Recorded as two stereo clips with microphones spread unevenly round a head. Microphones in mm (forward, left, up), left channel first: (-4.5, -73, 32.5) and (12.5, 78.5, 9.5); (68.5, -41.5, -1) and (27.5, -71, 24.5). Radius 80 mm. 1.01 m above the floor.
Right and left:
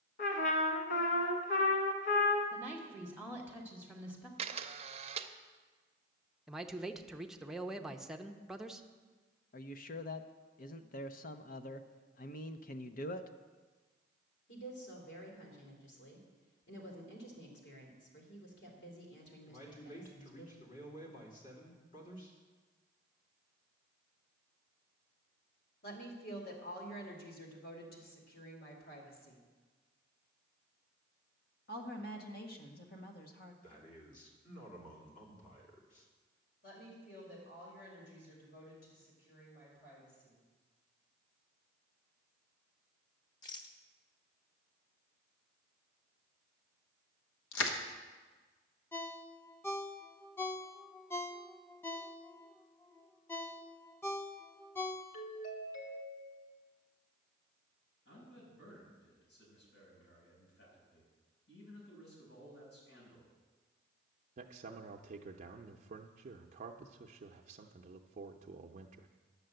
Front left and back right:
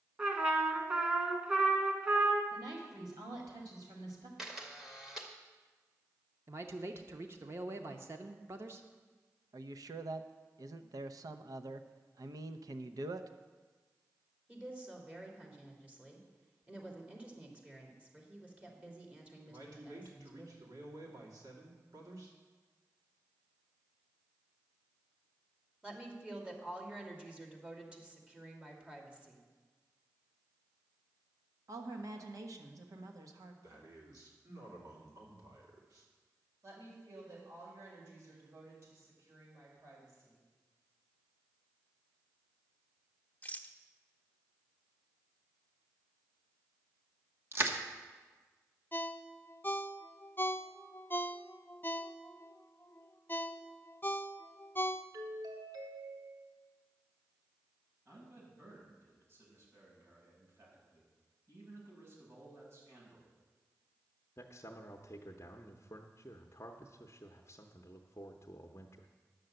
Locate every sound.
0.2 s a trumpet: 100° right, 1.5 m
2.5 s a woman speaking: 170° right, 1.7 m
4.4 s a camera shutter: 110° left, 0.7 m
6.5 s a man speaking: 155° left, 0.7 m
9.5 s a man speaking: 135° right, 0.7 m
14.5 s a woman speaking: 80° right, 3.5 m
19.5 s a man speaking: 140° right, 3 m
25.8 s a woman speaking: 70° right, 2.5 m
31.7 s a woman speaking: 125° right, 1.6 m
33.6 s a man speaking: 140° right, 3 m
36.6 s a woman speaking: 125° right, 5 m
43.4 s a rattle: 35° right, 1.0 m
47.5 s crushing: 105° right, 1.2 m
48.9 s a ringtone: 20° right, 0.6 m
55.1 s a doorbell: 135° right, 1.4 m
58.0 s a man speaking: 115° right, 5.5 m
64.4 s a man speaking: 55° left, 0.6 m